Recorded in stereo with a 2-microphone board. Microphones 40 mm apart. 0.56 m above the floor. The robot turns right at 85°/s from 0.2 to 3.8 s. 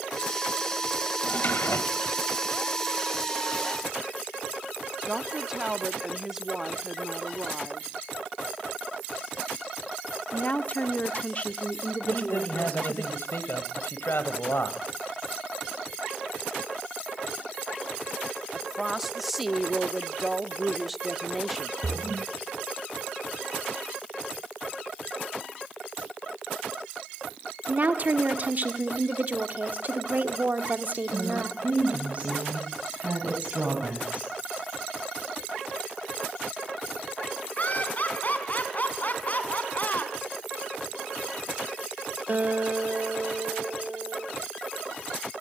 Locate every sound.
1.2 s a drawer: 35° left, 1.5 m; by 2.2 s 115° left, 1.5 m
5.0 s a woman speaking: 15° right (ahead or behind), 0.9 m
10.3 s a woman speaking: 40° left (ahead or behind), 0.9 m
12.1 s a man speaking: 65° left (ahead or behind), 2.5 m
18.5 s a woman speaking: 5° right (ahead or behind), 0.8 m
21.8 s a splash: 65° right (ahead or behind), 0.5 m
27.7 s a woman speaking: 45° right (ahead or behind), 1.5 m
31.1 s a woman speaking: 35° right (ahead or behind), 4 m
37.6 s laughter: 40° left (ahead or behind), 4 m
42.3 s a guitar: 45° right (ahead or behind), 0.9 m